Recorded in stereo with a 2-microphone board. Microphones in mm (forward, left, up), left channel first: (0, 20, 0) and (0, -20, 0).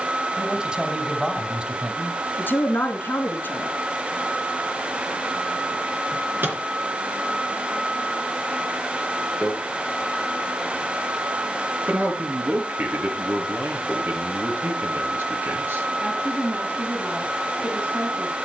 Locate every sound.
0.4 s a man speaking: 25° right (ahead or behind), 2.0 m
2.4 s a woman speaking: 55° left (ahead or behind), 3 m
6.1 s a microwave: 55° right (ahead or behind), 3.5 m
9.4 s a microwave: 30° left (ahead or behind), 4 m
11.9 s a man speaking: 60° right (ahead or behind), 3.5 m
16.0 s a woman speaking: 45° right (ahead or behind), 2.5 m